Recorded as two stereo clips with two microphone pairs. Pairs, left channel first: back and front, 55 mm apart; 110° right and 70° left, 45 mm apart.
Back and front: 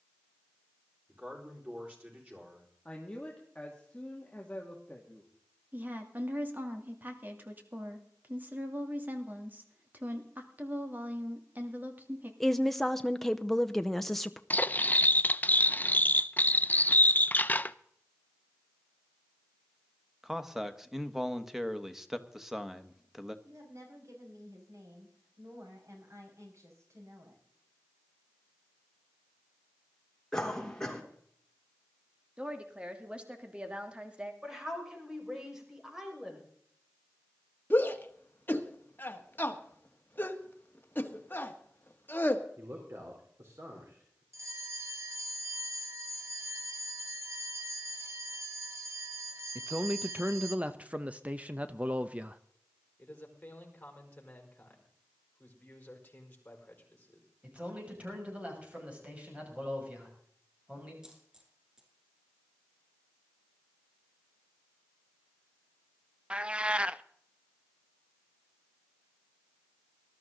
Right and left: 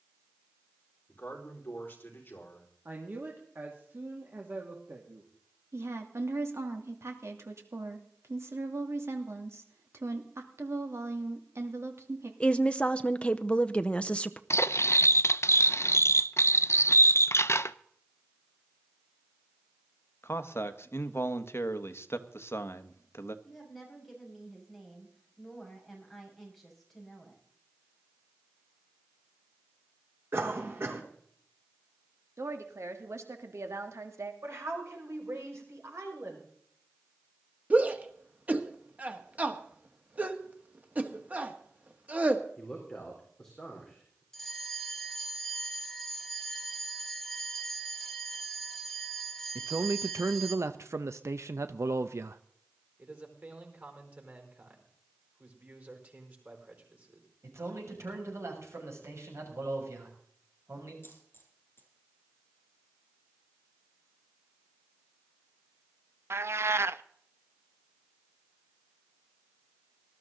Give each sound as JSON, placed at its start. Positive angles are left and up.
{"t": 1.1, "sound": "a man speaking", "azimuth_deg": -60, "distance_m": 4.5}
{"t": 2.9, "sound": "a man speaking", "azimuth_deg": 105, "distance_m": 2.0}
{"t": 5.7, "sound": "a woman speaking", "azimuth_deg": 55, "distance_m": 2.5}
{"t": 12.4, "sound": "a woman speaking", "azimuth_deg": -95, "distance_m": 0.7}
{"t": 14.5, "sound": "cutlery clinking", "azimuth_deg": -125, "distance_m": 0.6}
{"t": 20.2, "sound": "a man speaking", "azimuth_deg": -85, "distance_m": 1.2}
{"t": 23.4, "sound": "a woman speaking", "azimuth_deg": -25, "distance_m": 6.0}
{"t": 30.3, "sound": "a cough", "azimuth_deg": 100, "distance_m": 3.5}
{"t": 32.4, "sound": "a woman speaking", "azimuth_deg": 70, "distance_m": 1.8}
{"t": 34.4, "sound": "a woman speaking", "azimuth_deg": 80, "distance_m": 5.5}
{"t": 37.7, "sound": "a shout", "azimuth_deg": 125, "distance_m": 1.6}
{"t": 42.6, "sound": "a man speaking", "azimuth_deg": -30, "distance_m": 3.5}
{"t": 44.3, "sound": "a bell", "azimuth_deg": -30, "distance_m": 1.6}
{"t": 49.5, "sound": "a man speaking", "azimuth_deg": 65, "distance_m": 0.6}
{"t": 53.0, "sound": "a man speaking", "azimuth_deg": 120, "distance_m": 5.0}
{"t": 57.4, "sound": "a man speaking", "azimuth_deg": 65, "distance_m": 6.5}
{"t": 61.0, "sound": "a dropped coin", "azimuth_deg": -75, "distance_m": 5.0}
{"t": 66.3, "sound": "a cat meowing", "azimuth_deg": 65, "distance_m": 0.5}